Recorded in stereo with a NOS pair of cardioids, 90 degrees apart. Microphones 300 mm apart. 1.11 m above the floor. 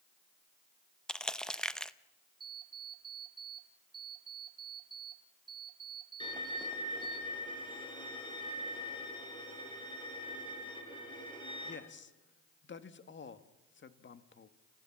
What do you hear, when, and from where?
1.1 s crushing: 5° left, 0.7 m
2.4 s an alarm clock: 15° right, 1.8 m
6.2 s a violin: 15° left, 6 m
11.6 s a man speaking: 40° left, 1.4 m